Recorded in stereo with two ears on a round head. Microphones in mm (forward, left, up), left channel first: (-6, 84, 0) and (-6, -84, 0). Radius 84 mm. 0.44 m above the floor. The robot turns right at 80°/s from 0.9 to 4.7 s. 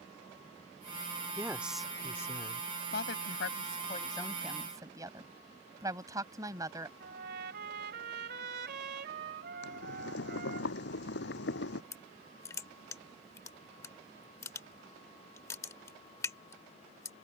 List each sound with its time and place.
1.4 s a woman speaking: 15° right (ahead or behind); by 2.7 s 25° left (ahead or behind)
2.9 s a woman speaking: 55° left (ahead or behind); by 6.9 s 20° right (ahead or behind)
7.0 s a trumpet: 60° right (ahead or behind)
9.6 s boiling: 65° left (ahead or behind)
11.9 s crushing: 15° left (ahead or behind)